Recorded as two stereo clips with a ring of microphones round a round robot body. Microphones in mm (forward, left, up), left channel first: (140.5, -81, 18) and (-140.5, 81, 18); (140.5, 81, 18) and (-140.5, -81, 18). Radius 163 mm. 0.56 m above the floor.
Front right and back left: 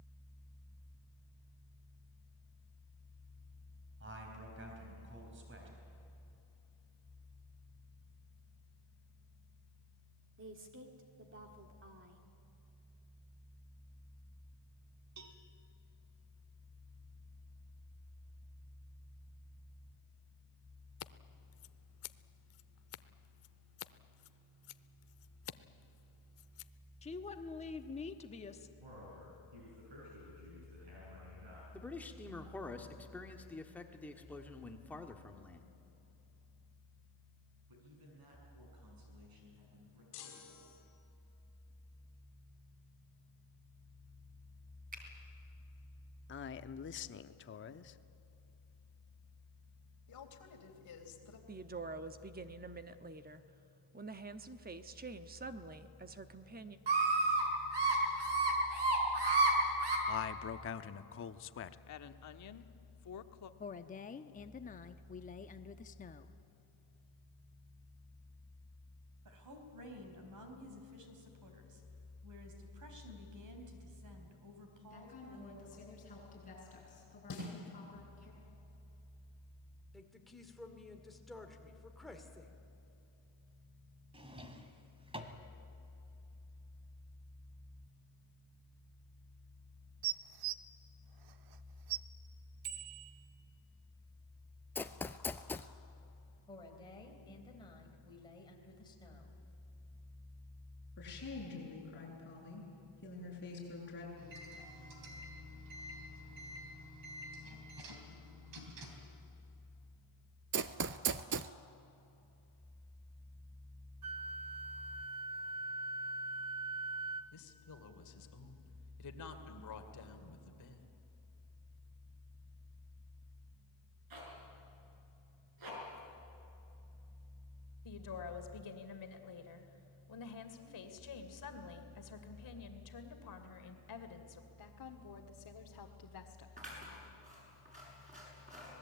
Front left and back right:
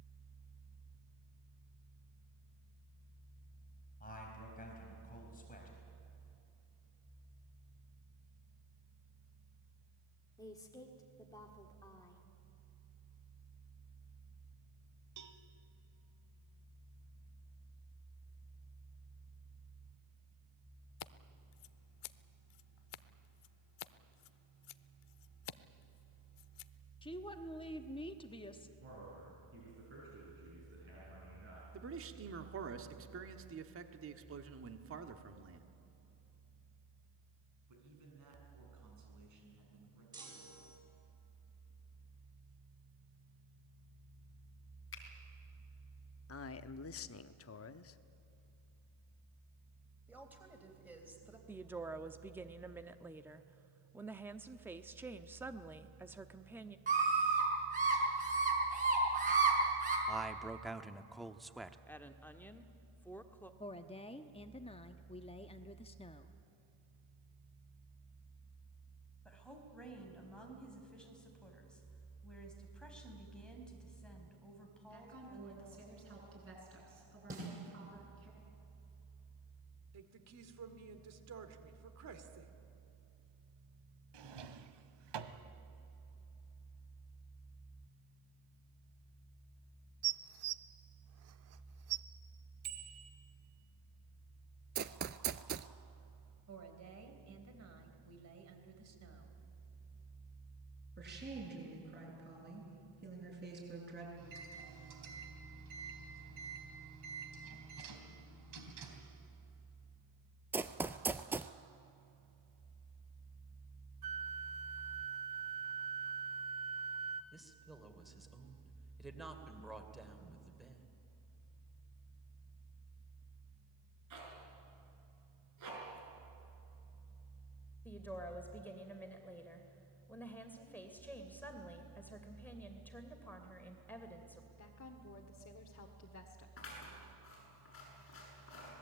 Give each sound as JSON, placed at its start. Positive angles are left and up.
{"t": 4.0, "sound": "a man speaking", "azimuth_deg": 95, "distance_m": 4.0}
{"t": 10.4, "sound": "a woman speaking", "azimuth_deg": 105, "distance_m": 1.6}
{"t": 15.2, "sound": "a cowbell", "azimuth_deg": -170, "distance_m": 1.8}
{"t": 21.0, "sound": "scissors", "azimuth_deg": 20, "distance_m": 0.7}
{"t": 27.0, "sound": "a woman speaking", "azimuth_deg": -10, "distance_m": 1.1}
{"t": 28.8, "sound": "a man speaking", "azimuth_deg": 155, "distance_m": 6.5}
{"t": 31.7, "sound": "a man speaking", "azimuth_deg": -115, "distance_m": 1.5}
{"t": 37.7, "sound": "a man speaking", "azimuth_deg": 175, "distance_m": 7.0}
{"t": 40.1, "sound": "a chime", "azimuth_deg": -70, "distance_m": 4.5}
{"t": 44.9, "sound": "a finger snap", "azimuth_deg": 85, "distance_m": 3.5}
{"t": 46.3, "sound": "a man speaking", "azimuth_deg": 10, "distance_m": 0.8}
{"t": 50.1, "sound": "a woman speaking", "azimuth_deg": -65, "distance_m": 3.5}
{"t": 51.5, "sound": "a woman speaking", "azimuth_deg": 135, "distance_m": 0.9}
{"t": 56.9, "sound": "a scream", "azimuth_deg": 145, "distance_m": 5.5}
{"t": 60.1, "sound": "a man speaking", "azimuth_deg": -60, "distance_m": 0.8}
{"t": 61.9, "sound": "a woman speaking", "azimuth_deg": -55, "distance_m": 1.2}
{"t": 63.6, "sound": "a woman speaking", "azimuth_deg": -15, "distance_m": 0.8}
{"t": 69.2, "sound": "a woman speaking", "azimuth_deg": 120, "distance_m": 4.0}
{"t": 74.9, "sound": "a woman speaking", "azimuth_deg": -100, "distance_m": 8.5}
{"t": 77.3, "sound": "a snare drum", "azimuth_deg": -85, "distance_m": 8.5}
{"t": 79.9, "sound": "a woman speaking", "azimuth_deg": -120, "distance_m": 2.0}
{"t": 84.1, "sound": "a drawer", "azimuth_deg": -135, "distance_m": 1.4}
{"t": 90.0, "sound": "dishes clattering", "azimuth_deg": 170, "distance_m": 0.8}
{"t": 92.6, "sound": "a bicycle bell", "azimuth_deg": 170, "distance_m": 2.5}
{"t": 94.8, "sound": "running footsteps", "azimuth_deg": -110, "distance_m": 0.6}
{"t": 96.5, "sound": "a woman speaking", "azimuth_deg": -105, "distance_m": 3.5}
{"t": 101.0, "sound": "a woman speaking", "azimuth_deg": -90, "distance_m": 7.5}
{"t": 104.2, "sound": "a microwave", "azimuth_deg": 180, "distance_m": 3.5}
{"t": 110.5, "sound": "running footsteps", "azimuth_deg": 130, "distance_m": 0.6}
{"t": 114.0, "sound": "a flute", "azimuth_deg": -175, "distance_m": 1.3}
{"t": 117.3, "sound": "a woman speaking", "azimuth_deg": -60, "distance_m": 2.5}
{"t": 124.1, "sound": "a zipper", "azimuth_deg": 175, "distance_m": 5.5}
{"t": 127.8, "sound": "a woman speaking", "azimuth_deg": -55, "distance_m": 2.5}
{"t": 134.6, "sound": "a woman speaking", "azimuth_deg": -15, "distance_m": 1.6}
{"t": 136.6, "sound": "scissors", "azimuth_deg": 80, "distance_m": 7.5}